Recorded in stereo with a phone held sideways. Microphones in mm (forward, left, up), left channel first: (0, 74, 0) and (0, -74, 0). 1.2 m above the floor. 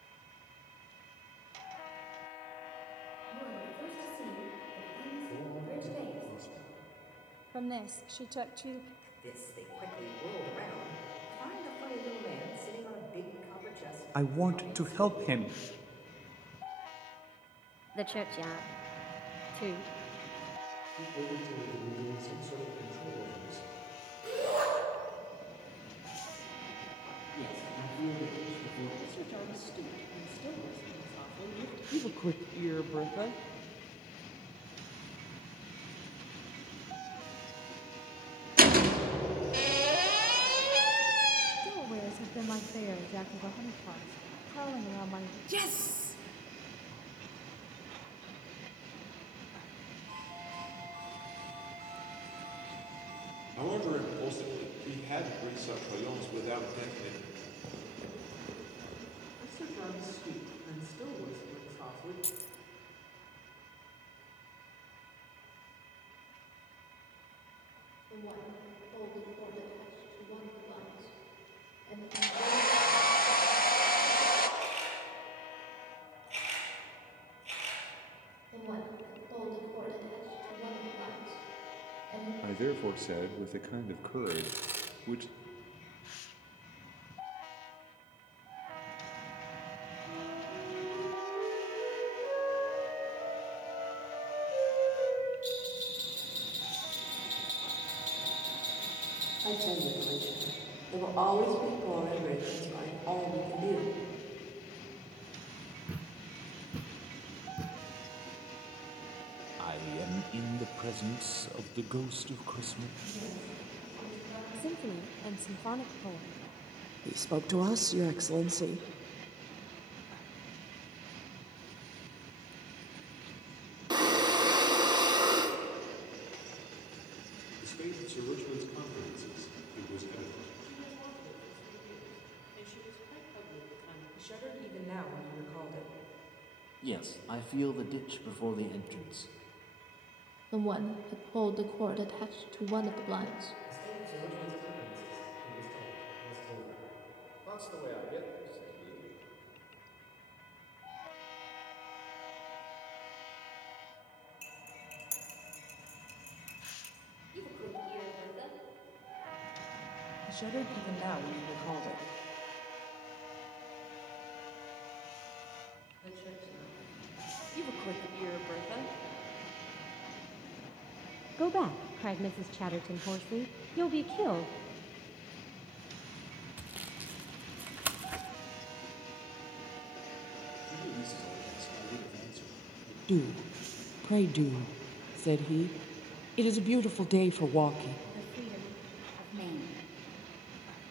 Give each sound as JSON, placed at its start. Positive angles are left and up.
{"t": 3.3, "sound": "a woman speaking", "side_deg": -10, "distance_m": 7.0}
{"t": 5.3, "sound": "a man speaking", "side_deg": 75, "distance_m": 5.5}
{"t": 7.5, "sound": "a woman speaking", "side_deg": -30, "distance_m": 0.7}
{"t": 9.0, "sound": "a man speaking", "side_deg": 15, "distance_m": 4.0}
{"t": 14.1, "sound": "a man speaking", "side_deg": -15, "distance_m": 0.9}
{"t": 17.9, "sound": "a woman speaking", "side_deg": 10, "distance_m": 0.6}
{"t": 21.0, "sound": "a man speaking", "side_deg": -20, "distance_m": 3.5}
{"t": 24.2, "sound": "a shout", "side_deg": -80, "distance_m": 9.0}
{"t": 27.3, "sound": "a man speaking", "side_deg": 85, "distance_m": 3.0}
{"t": 29.0, "sound": "a woman speaking", "side_deg": 40, "distance_m": 3.0}
{"t": 31.9, "sound": "a woman speaking", "side_deg": 25, "distance_m": 0.7}
{"t": 38.6, "sound": "a door slam", "side_deg": -80, "distance_m": 1.7}
{"t": 41.6, "sound": "a woman speaking", "side_deg": 20, "distance_m": 1.2}
{"t": 45.5, "sound": "a woman speaking", "side_deg": -70, "distance_m": 1.0}
{"t": 50.1, "sound": "a ringtone", "side_deg": -70, "distance_m": 9.5}
{"t": 53.6, "sound": "a man speaking", "side_deg": -60, "distance_m": 3.5}
{"t": 57.3, "sound": "footsteps", "side_deg": -60, "distance_m": 4.5}
{"t": 59.4, "sound": "a woman speaking", "side_deg": -20, "distance_m": 3.0}
{"t": 62.2, "sound": "keys jangling", "side_deg": 40, "distance_m": 0.5}
{"t": 68.1, "sound": "a woman speaking", "side_deg": 70, "distance_m": 6.0}
{"t": 72.1, "sound": "a hair dryer", "side_deg": 90, "distance_m": 1.4}
{"t": 74.6, "sound": "a camera shutter", "side_deg": -50, "distance_m": 8.5}
{"t": 78.5, "sound": "a woman speaking", "side_deg": -75, "distance_m": 7.0}
{"t": 82.4, "sound": "a man speaking", "side_deg": -70, "distance_m": 1.1}
{"t": 84.3, "sound": "tearing paper", "side_deg": -15, "distance_m": 0.9}
{"t": 90.1, "sound": "a flute", "side_deg": -85, "distance_m": 8.0}
{"t": 95.4, "sound": "a bell", "side_deg": -60, "distance_m": 9.0}
{"t": 99.4, "sound": "a woman speaking", "side_deg": -20, "distance_m": 4.0}
{"t": 105.9, "sound": "a thud", "side_deg": -10, "distance_m": 1.4}
{"t": 109.6, "sound": "a man speaking", "side_deg": -40, "distance_m": 0.8}
{"t": 113.0, "sound": "a woman speaking", "side_deg": -80, "distance_m": 8.5}
{"t": 114.5, "sound": "a woman speaking", "side_deg": 30, "distance_m": 0.6}
{"t": 117.0, "sound": "a woman speaking", "side_deg": -25, "distance_m": 0.6}
{"t": 123.9, "sound": "breathing", "side_deg": -30, "distance_m": 1.2}
{"t": 127.6, "sound": "a man speaking", "side_deg": 55, "distance_m": 3.5}
{"t": 130.6, "sound": "a woman speaking", "side_deg": 60, "distance_m": 3.5}
{"t": 134.2, "sound": "a woman speaking", "side_deg": -5, "distance_m": 4.0}
{"t": 136.8, "sound": "a man speaking", "side_deg": 35, "distance_m": 1.5}
{"t": 140.5, "sound": "a woman speaking", "side_deg": -35, "distance_m": 1.5}
{"t": 143.7, "sound": "a man speaking", "side_deg": -50, "distance_m": 5.5}
{"t": 147.4, "sound": "a man speaking", "side_deg": 35, "distance_m": 4.5}
{"t": 154.4, "sound": "cutlery clinking", "side_deg": 55, "distance_m": 4.0}
{"t": 157.3, "sound": "a woman speaking", "side_deg": -60, "distance_m": 5.0}
{"t": 160.3, "sound": "a woman speaking", "side_deg": 30, "distance_m": 1.6}
{"t": 166.0, "sound": "a woman speaking", "side_deg": 25, "distance_m": 8.0}
{"t": 167.6, "sound": "a woman speaking", "side_deg": 10, "distance_m": 2.0}
{"t": 171.4, "sound": "a woman speaking", "side_deg": 5, "distance_m": 0.5}
{"t": 176.6, "sound": "sawing", "side_deg": -15, "distance_m": 0.8}
{"t": 180.7, "sound": "a man speaking", "side_deg": 30, "distance_m": 2.5}
{"t": 183.1, "sound": "a woman speaking", "side_deg": 45, "distance_m": 0.6}
{"t": 188.1, "sound": "a woman speaking", "side_deg": -65, "distance_m": 1.7}